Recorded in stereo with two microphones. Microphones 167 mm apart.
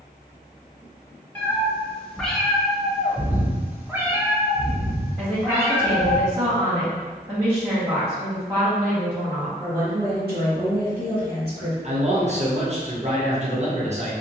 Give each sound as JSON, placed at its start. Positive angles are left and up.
{"t": 1.4, "sound": "a cat meowing", "side_deg": 10, "distance_m": 1.0}
{"t": 5.2, "sound": "a woman speaking", "side_deg": -15, "distance_m": 1.0}
{"t": 9.6, "sound": "a woman speaking", "side_deg": -65, "distance_m": 1.7}
{"t": 11.8, "sound": "a man speaking", "side_deg": -40, "distance_m": 0.8}